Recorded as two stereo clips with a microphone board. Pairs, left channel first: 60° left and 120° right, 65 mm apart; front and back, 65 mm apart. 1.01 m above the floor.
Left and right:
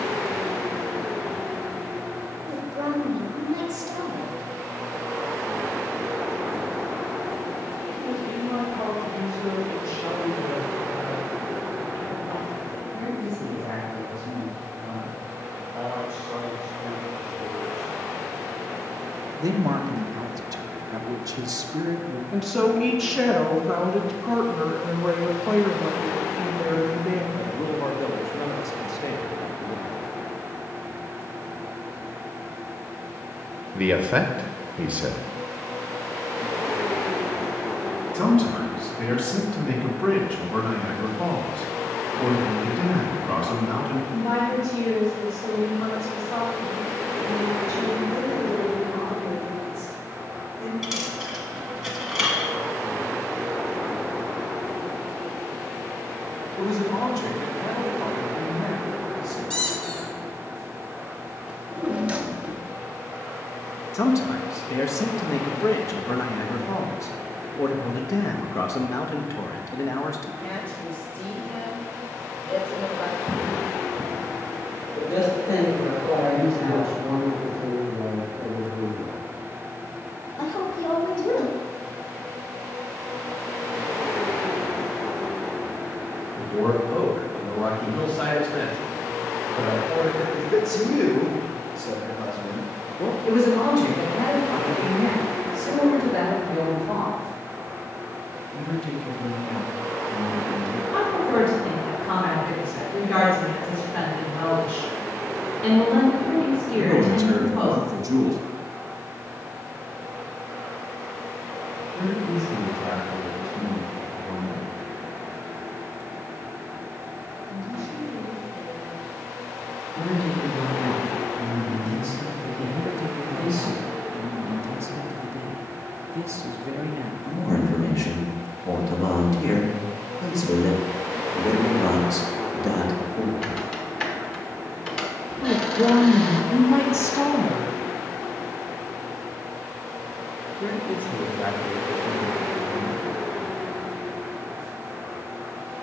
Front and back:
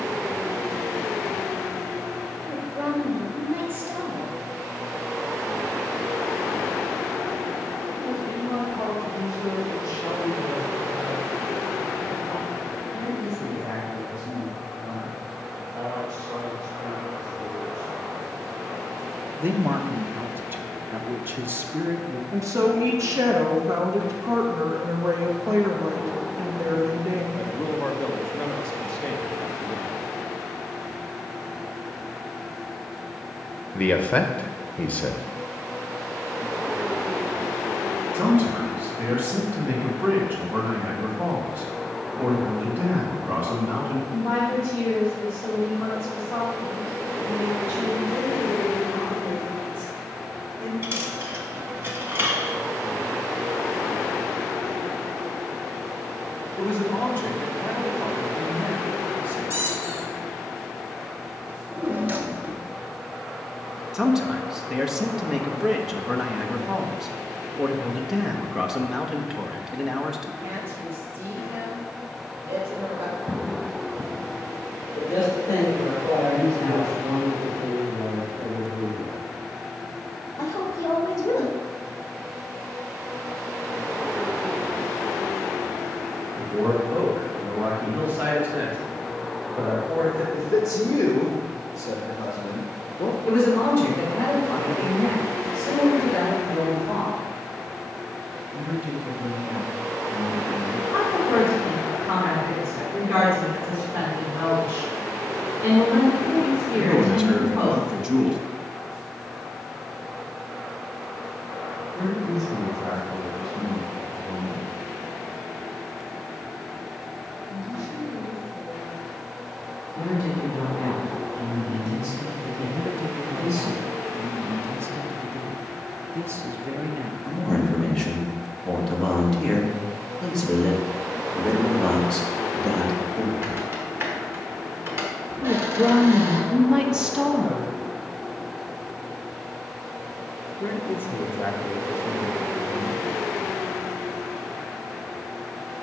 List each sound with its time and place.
2.5 s a woman speaking: 120° right, 1.1 m
7.9 s a woman speaking: 30° left, 2.5 m
12.9 s a man speaking: 75° left, 2.5 m
15.5 s a man speaking: 160° left, 1.7 m
19.4 s a man speaking: 125° right, 0.5 m
22.3 s a woman speaking: 150° left, 0.9 m
27.4 s a man speaking: 75° left, 0.8 m
33.7 s a man speaking: 60° right, 0.6 m
38.1 s a man speaking: 125° left, 1.5 m
44.1 s a woman speaking: 50° left, 3 m
48.1 s a woman speaking: 60° left, 2.5 m
50.8 s a dropped coin: 160° left, 1.1 m
56.6 s a man speaking: 60° left, 1.5 m
59.5 s a squeak: 135° left, 1.1 m
61.5 s a drawer: 165° right, 0.5 m
63.9 s a man speaking: 100° left, 0.8 m
70.4 s a woman speaking: 125° left, 1.6 m
73.3 s footsteps: 50° left, 3 m; by 74.8 s 65° left, 1.3 m
75.0 s a man speaking: 30° left, 3 m
76.3 s a man speaking: 165° right, 1.4 m
80.4 s a woman speaking: 40° left, 1.5 m
86.4 s a man speaking: 125° left, 1.3 m
90.3 s a man speaking: 35° left, 1.0 m
93.2 s a man speaking: 60° left, 3 m
98.5 s a man speaking: 125° left, 1.0 m
100.9 s a woman speaking: 130° left, 2 m
106.8 s a man speaking: 105° right, 0.9 m
112.0 s a man speaking: 85° left, 2 m
117.5 s a woman speaking: 35° left, 3 m
120.0 s a man speaking: 45° left, 1.6 m
122.7 s a man speaking: 145° right, 0.7 m
127.2 s a man speaking: 80° left, 1.2 m
133.4 s a squeak: 135° left, 1.0 m
135.4 s a woman speaking: 105° left, 0.9 m
140.6 s a man speaking: 20° left, 0.7 m